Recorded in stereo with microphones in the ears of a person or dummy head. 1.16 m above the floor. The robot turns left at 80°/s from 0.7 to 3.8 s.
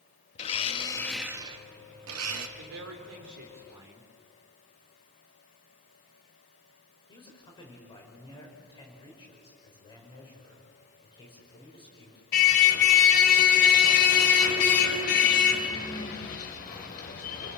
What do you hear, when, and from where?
0.3 s a blender: 35° left, 1.8 m; by 2.5 s 105° right, 1.8 m
2.6 s a woman speaking: 65° right, 4 m; by 4.1 s 165° right, 4 m
7.1 s a man speaking: 20° left (ahead or behind), 5.5 m
12.3 s a car horn: 50° left (ahead or behind), 3 m